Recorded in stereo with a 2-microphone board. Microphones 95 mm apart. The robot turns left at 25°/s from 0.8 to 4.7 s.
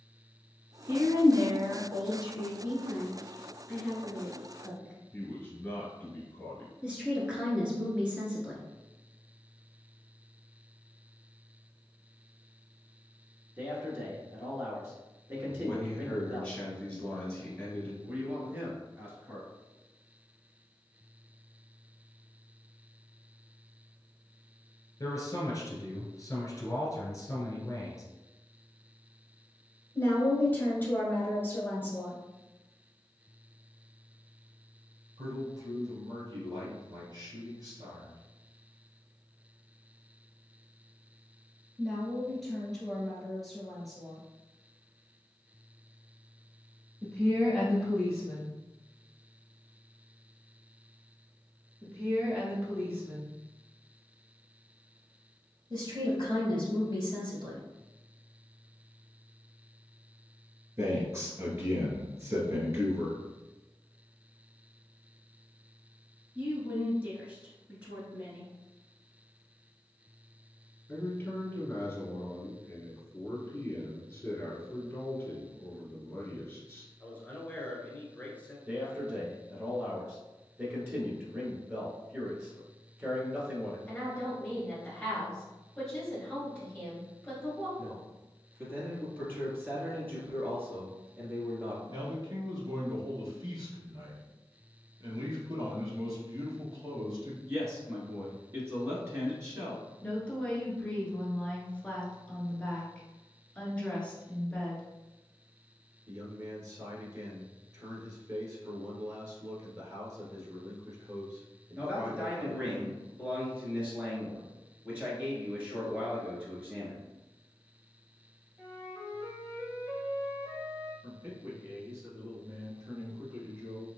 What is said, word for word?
Here and there, old trees weaken. I have to wait. Look. He was not to be coddled. This trait of kindness moved me sensibly. Day after day, at all hours, they continued When he to ring the heard her bell. chant these lines, he ended, "What do you want with him?" asked Carter. There was so much to do, so much to alter in so many ways. Now we'll return to our matter of Sir Lancelot. Hurtled through the murky light like a shooting star. Now we'll return to our matter of Sir Lancelot. The peer and the policeman. The peer and the policeman. This trait of kindness moved me sensibly. "Thanks again," said Vancouver. "You wouldn't dar'st," retorted the many. I returned to Mazawan, and at four p.m. set out for Dalton over the muddiest. I was unaware of any great symptom. Day after day, at all hours, they continued to ring the bell furiously, caring nothing whatever. And I don't mean at the house, which isn't home to him, but the wall. No, for then it would perturb Saturn and Jupiter also, and they were not. Now the king was going to hold a feast tonight, and Leif put on his most beautiful clothes to... Yes, my boy, it's a left-handed shout. Note the way you breathe when lying flat on the back, undressed in bed. The young man sighed again, turned his face for one last look at the house of his relinquished hopes. Now about the diamond ring belonging to Miss Langmore, which I gave you a short while ago to examine. From Pickwick, eh? Said the little man, turning quickly to Joe.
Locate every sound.
0.9 s a woman speaking: 40° right, 1.7 m; by 2.5 s 80° right, 1.7 m
2.6 s a woman speaking: 110° right, 1.5 m; by 5.0 s 165° right, 1.5 m
5.1 s a man speaking: 20° left (ahead or behind), 1.7 m
6.8 s a woman speaking: 10° right (ahead or behind), 1.2 m
13.6 s a man speaking: 25° right (ahead or behind), 1.5 m
15.4 s a man speaking: 15° left (ahead or behind), 1.7 m
18.0 s a man speaking: 25° right (ahead or behind), 1.4 m
25.0 s a man speaking: 35° left (ahead or behind), 1.3 m
29.9 s a woman speaking: 20° left (ahead or behind), 1.2 m
35.2 s a man speaking: 50° right (ahead or behind), 1.9 m
41.8 s a woman speaking: centre (ahead or behind), 1.6 m
47.0 s a woman speaking: centre (ahead or behind), 1.5 m
51.8 s a woman speaking: 20° right (ahead or behind), 1.7 m
55.7 s a woman speaking: 45° right (ahead or behind), 1.8 m
60.8 s a man speaking: 30° right (ahead or behind), 1.9 m
66.3 s a woman speaking: 15° right (ahead or behind), 1.6 m
70.9 s a man speaking: 20° left (ahead or behind), 1.7 m
77.0 s a man speaking: 15° left (ahead or behind), 1.1 m
78.7 s a man speaking: 20° right (ahead or behind), 1.3 m
83.9 s a woman speaking: 10° left (ahead or behind), 1.6 m
87.8 s a man speaking: 20° right (ahead or behind), 1.8 m
91.9 s a man speaking: 45° right (ahead or behind), 1.5 m
97.5 s a man speaking: 30° right (ahead or behind), 1.3 m
100.0 s a woman speaking: 10° left (ahead or behind), 1.3 m
106.1 s a man speaking: 35° right (ahead or behind), 1.3 m
111.8 s a man speaking: 15° right (ahead or behind), 1.5 m
118.6 s a flute: 35° right (ahead or behind), 1.6 m
121.0 s a man speaking: 30° right (ahead or behind), 1.5 m